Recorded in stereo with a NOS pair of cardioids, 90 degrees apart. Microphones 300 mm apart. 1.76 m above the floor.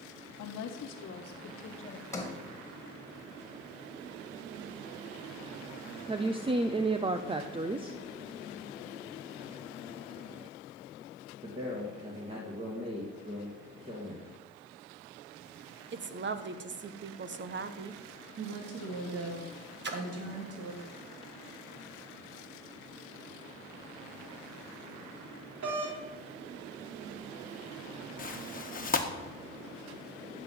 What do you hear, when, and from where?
0.4 s a woman speaking: 70° left, 1.3 m; by 2.0 s 35° left, 2 m
2.1 s a sliding door: 10° left, 3 m
6.1 s a woman speaking: 15° right, 0.7 m
11.4 s a man speaking: 20° right, 3 m
15.9 s a woman speaking: 40° right, 1.2 m
18.4 s a woman speaking: 55° right, 3.5 m
19.8 s a splash: 35° right, 1.8 m
25.6 s a doorbell: 70° right, 3 m
28.2 s tearing paper: 30° left, 1.7 m